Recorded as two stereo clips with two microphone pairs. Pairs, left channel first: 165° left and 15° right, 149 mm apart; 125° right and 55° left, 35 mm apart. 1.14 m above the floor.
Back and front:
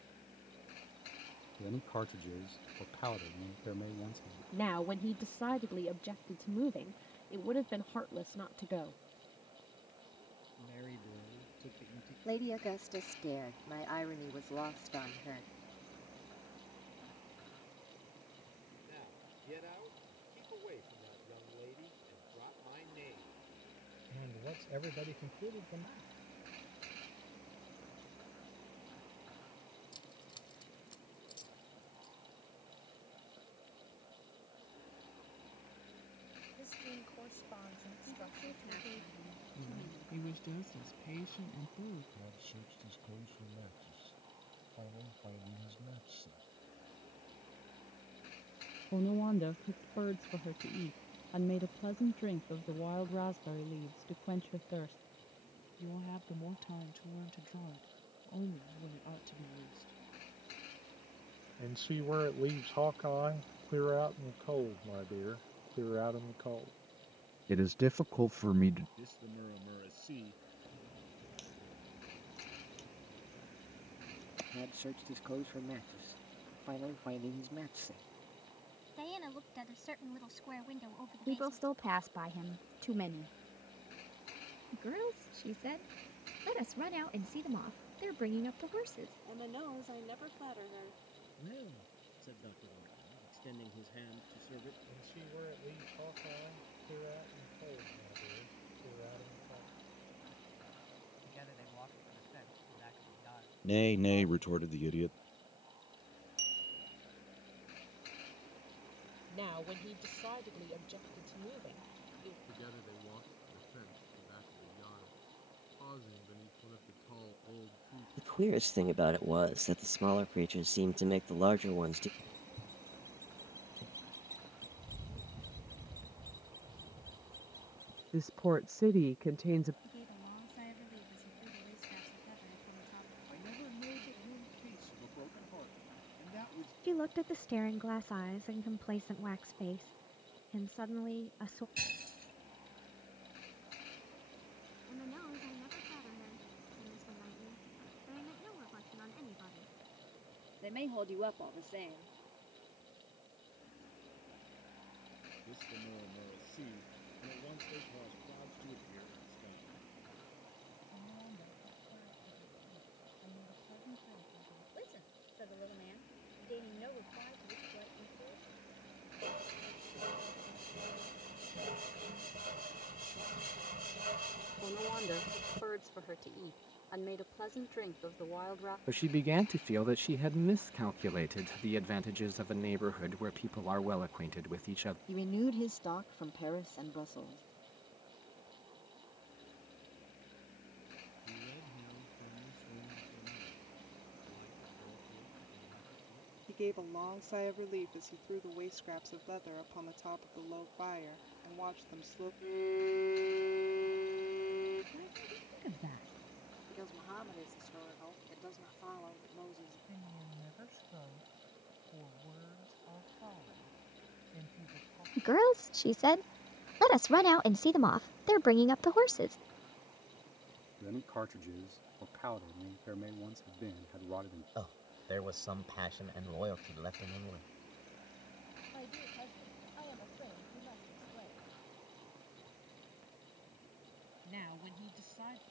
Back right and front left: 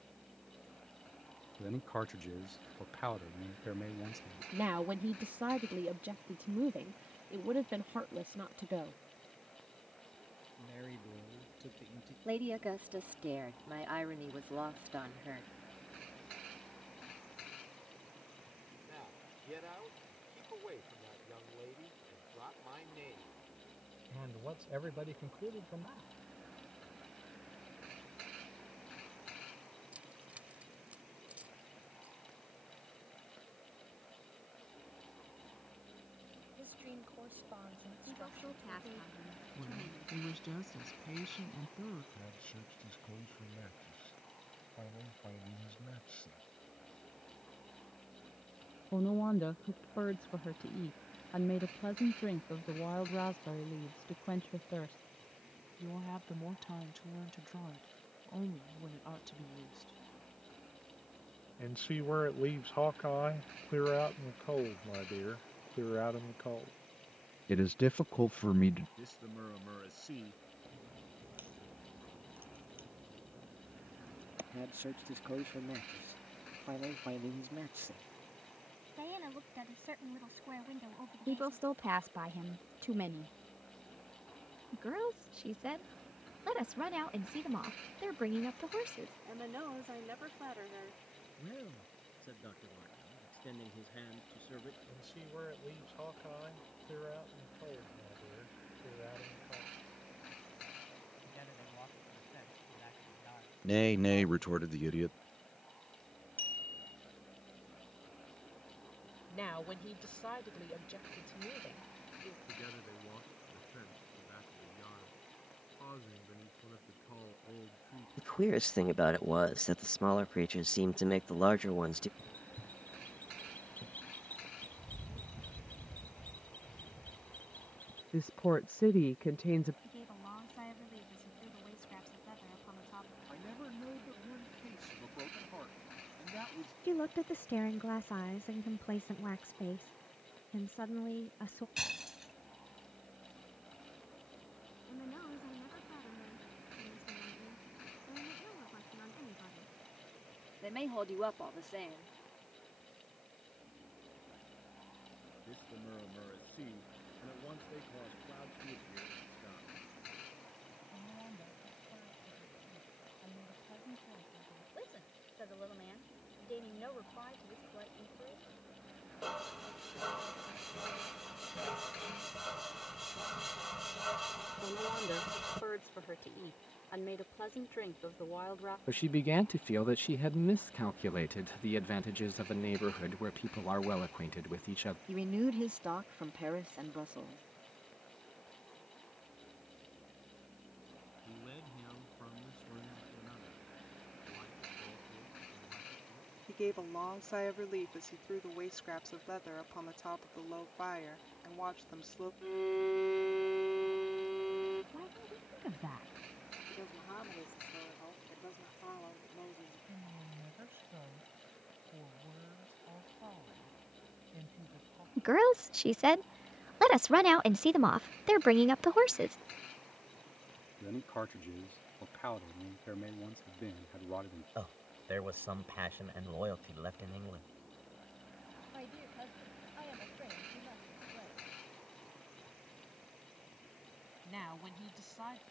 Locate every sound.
1.6 s a man speaking: 160° left
4.5 s a woman speaking: 90° left
10.6 s a man speaking: 150° left
12.2 s a woman speaking: 100° left
18.9 s a man speaking: 5° right
24.1 s a man speaking: 5° right
29.9 s keys jangling: 110° left
36.6 s a woman speaking: 90° left
38.1 s a woman speaking: 165° left
39.5 s a woman speaking: 150° left
42.1 s a man speaking: 65° right
48.9 s a woman speaking: 160° right
55.8 s a woman speaking: 155° left
61.6 s a man speaking: 70° right
67.5 s a man speaking: 85° right
69.0 s a man speaking: 30° right
70.7 s a crack: 75° left
74.5 s a man speaking: 65° left
79.0 s a woman speaking: 75° left
81.3 s a woman speaking: 60° left
84.7 s a woman speaking: 5° right
89.2 s a woman speaking: 35° left
91.4 s a man speaking: 175° right
94.9 s a man speaking: 30° right
101.2 s a man speaking: 120° right
103.6 s a man speaking: 165° left
106.4 s a clink: 85° right
109.3 s a woman speaking: 65° right
112.5 s a man speaking: 135° right
118.2 s a man speaking: 60° right
122.2 s a bird: 85° right
128.1 s a woman speaking: 85° right
129.8 s a woman speaking: 175° left
133.3 s a man speaking: 150° left
136.8 s a woman speaking: 115° right
141.8 s breaking glass: 20° right
144.9 s a woman speaking: 100° right
150.6 s a woman speaking: 35° right
155.5 s a man speaking: 165° right
160.9 s a woman speaking: 175° left
164.8 s a woman speaking: straight behind
169.2 s dishes clattering: 25° right
174.6 s a woman speaking: 125° right
178.9 s a man speaking: 90° right
185.1 s a man speaking: 110° left
191.2 s a man speaking: 170° left
196.5 s a woman speaking: 50° right
202.4 s a violin: 145° left
204.9 s a woman speaking: 5° right
206.7 s a woman speaking: 110° right
209.9 s a woman speaking: 60° left
215.2 s a woman speaking: 120° left
220.8 s a man speaking: 80° right
224.6 s a man speaking: 50° left
228.7 s a woman speaking: 105° left
234.2 s a woman speaking: 30° right